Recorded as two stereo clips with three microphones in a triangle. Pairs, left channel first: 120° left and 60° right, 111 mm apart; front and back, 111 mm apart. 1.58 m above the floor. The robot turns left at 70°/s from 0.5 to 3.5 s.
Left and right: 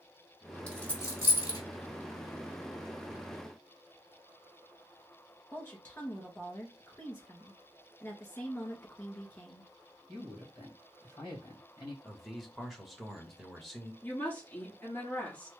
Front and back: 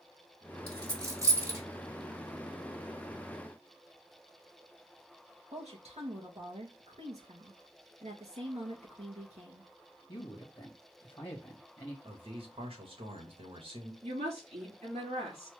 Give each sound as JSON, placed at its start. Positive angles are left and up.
{"t": 0.7, "sound": "a dropped coin", "azimuth_deg": -170, "distance_m": 1.9}
{"t": 5.5, "sound": "a woman speaking", "azimuth_deg": -165, "distance_m": 1.9}
{"t": 10.1, "sound": "a man speaking", "azimuth_deg": 35, "distance_m": 1.4}
{"t": 12.0, "sound": "a man speaking", "azimuth_deg": -150, "distance_m": 1.4}
{"t": 14.0, "sound": "a woman speaking", "azimuth_deg": -165, "distance_m": 2.0}